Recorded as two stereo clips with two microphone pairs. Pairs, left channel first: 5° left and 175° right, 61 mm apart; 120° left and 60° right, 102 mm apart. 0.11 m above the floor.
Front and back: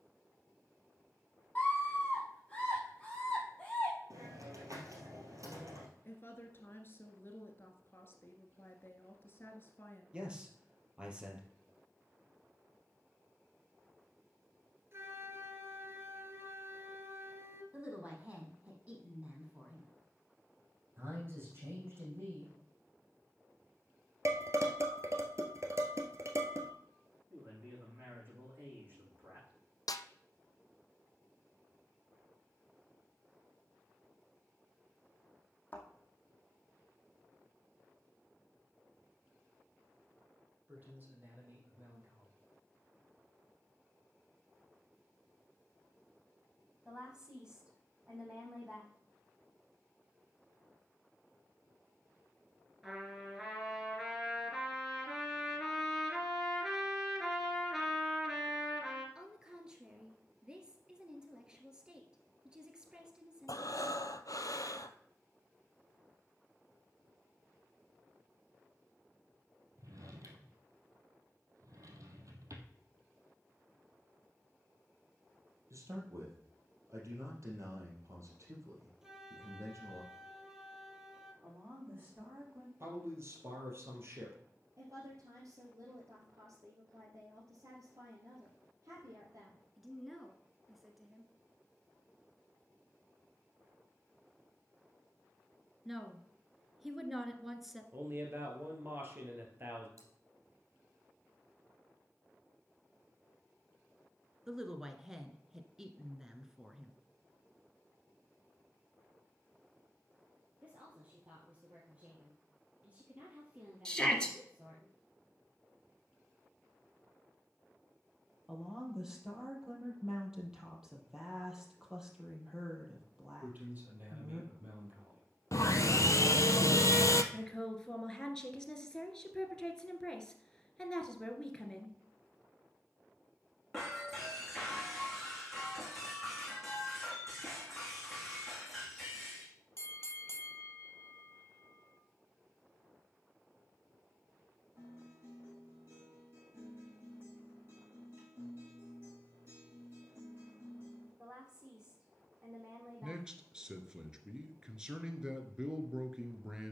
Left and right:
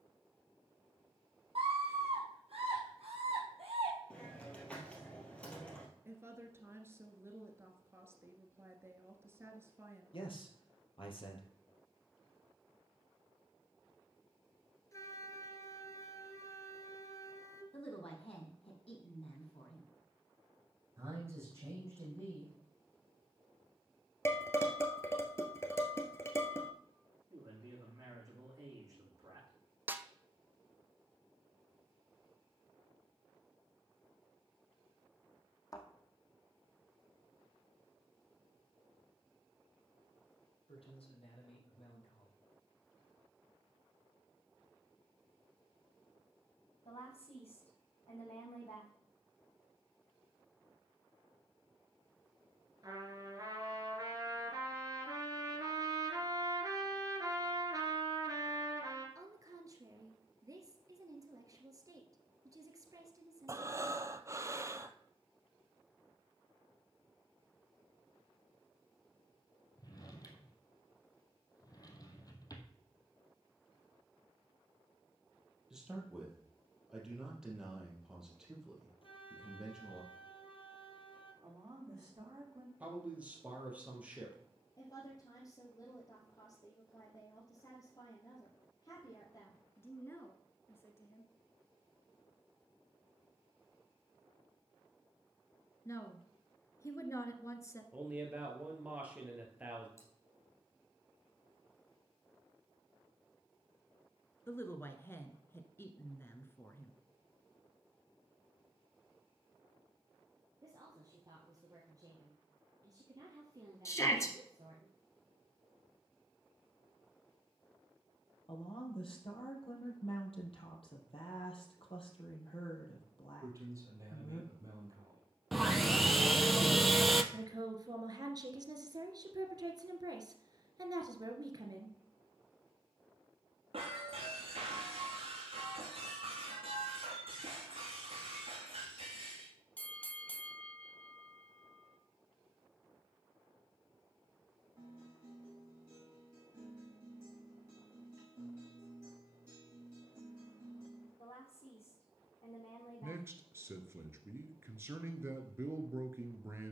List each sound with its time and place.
1.6 s a scream: 70° right, 3.5 m
4.1 s a hiss: 165° right, 2.5 m
6.0 s a woman speaking: 10° right, 1.6 m
10.1 s a man speaking: 115° left, 3 m
14.9 s a flute: 160° left, 1.4 m
17.7 s a woman speaking: 120° left, 5 m
21.0 s a man speaking: 125° right, 5.5 m
24.2 s dishes clattering: 175° left, 1.5 m
27.3 s a man speaking: 115° right, 5.5 m
29.9 s a snare drum: 10° left, 0.8 m
35.7 s a thud: 65° left, 2.5 m
40.7 s a man speaking: 130° left, 4.5 m
46.9 s a woman speaking: 110° left, 4.5 m
52.8 s a trumpet: 90° right, 2 m
59.1 s a woman speaking: 105° right, 1.6 m
63.5 s breathing: 5° right, 0.7 m
69.8 s a drawer: 165° left, 1.6 m
75.7 s a man speaking: 145° right, 3.5 m
79.0 s a flute: 105° left, 1.3 m
81.4 s a woman speaking: 115° right, 5.5 m
82.8 s a man speaking: 135° right, 3 m
84.8 s a woman speaking: 165° left, 3 m
89.8 s a woman speaking: 100° left, 1.1 m
95.8 s a woman speaking: 100° left, 1.3 m
97.9 s a man speaking: 135° right, 2.5 m
100.0 s chewing: 175° left, 3.5 m
104.5 s a woman speaking: 115° left, 1.4 m
110.6 s a woman speaking: 110° right, 2 m
113.8 s a shout: 75° left, 1.9 m
118.5 s a woman speaking: 105° left, 3.5 m
123.4 s a man speaking: 115° right, 3 m
125.5 s sawing: 30° left, 0.8 m
127.3 s a woman speaking: 65° right, 1.6 m
133.7 s breaking glass: 85° right, 4 m
139.8 s a bell: 45° left, 0.6 m
144.8 s a guitar: 125° right, 5 m
151.2 s a woman speaking: 115° left, 4.5 m
153.0 s a man speaking: 105° right, 1.5 m